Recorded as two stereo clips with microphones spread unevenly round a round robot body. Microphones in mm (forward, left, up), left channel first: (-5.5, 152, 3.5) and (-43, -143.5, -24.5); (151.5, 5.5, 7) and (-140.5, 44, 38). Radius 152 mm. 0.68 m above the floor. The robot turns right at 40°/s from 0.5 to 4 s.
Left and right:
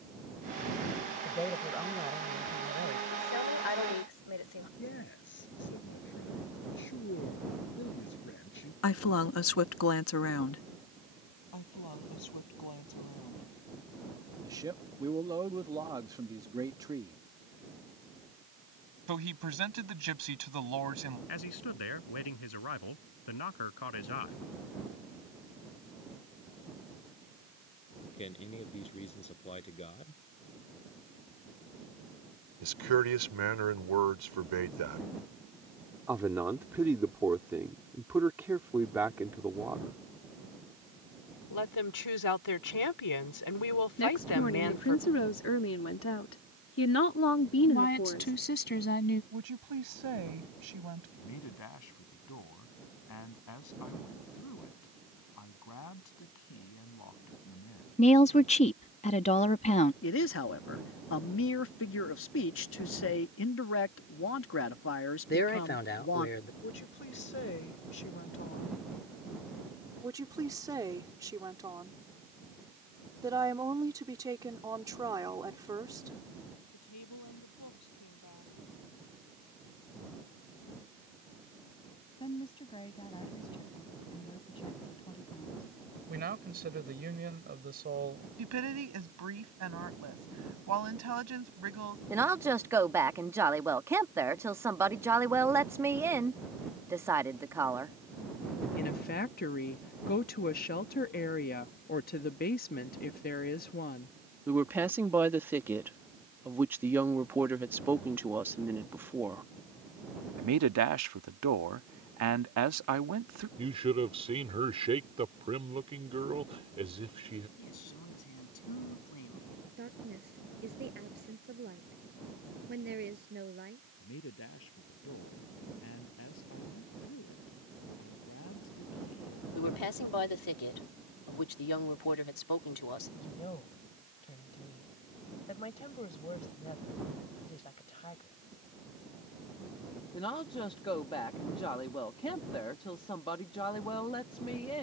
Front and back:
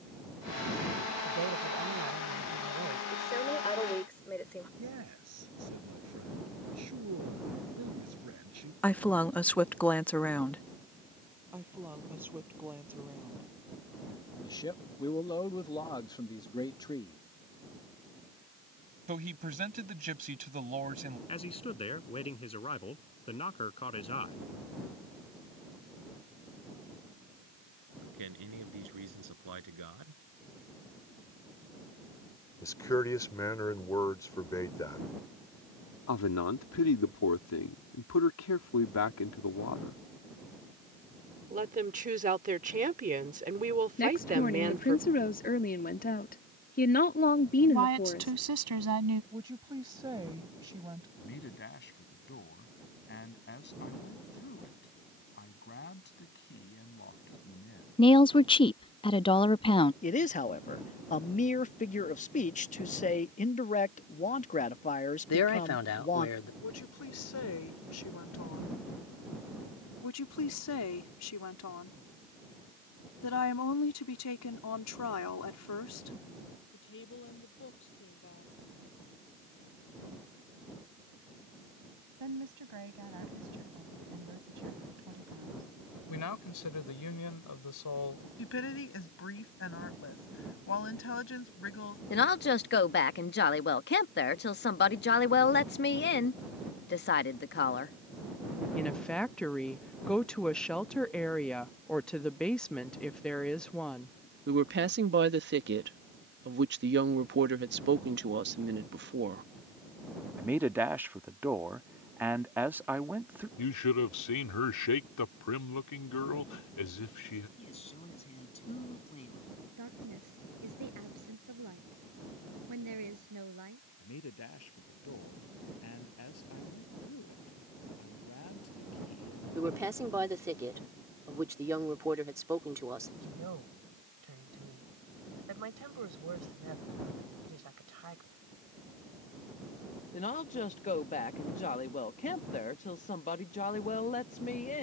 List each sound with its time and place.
1.2 s a woman speaking: 160° left; by 3.0 s 130° right
3.1 s a woman speaking: 40° left; by 4.7 s 75° left
4.8 s a man speaking: 135° left
8.8 s a woman speaking: 65° left
11.5 s a woman speaking: 90° left
14.4 s a man speaking: 50° right
19.1 s a man speaking: 120° right
21.3 s a man speaking: 65° left
28.0 s a man speaking: 155° left
32.6 s a man speaking: 85° right
36.1 s a man speaking: 15° right
41.5 s a woman speaking: 105° left
44.0 s a woman speaking: 40° left
47.7 s a woman speaking: 140° left
49.3 s a woman speaking: 110° right
51.2 s a man speaking: 50° left
58.0 s a woman speaking: 30° left
60.0 s a man speaking: 45° left
65.3 s a man speaking: 20° left
66.6 s a woman speaking: 25° left
70.0 s a woman speaking: 20° right
76.7 s a woman speaking: 45° left
82.2 s a woman speaking: 155° left
86.1 s a man speaking: 35° right
88.4 s a woman speaking: 55° right
92.1 s a woman speaking: 25° right
98.8 s a woman speaking: 60° left
104.5 s a woman speaking: 165° right
110.4 s a man speaking: 100° right
113.6 s a man speaking: 25° right
117.6 s a man speaking: 65° left
119.8 s a woman speaking: 155° right
124.0 s a man speaking: 35° left
129.6 s a woman speaking: 90° left
133.2 s a woman speaking: 155° left
140.1 s a woman speaking: 10° left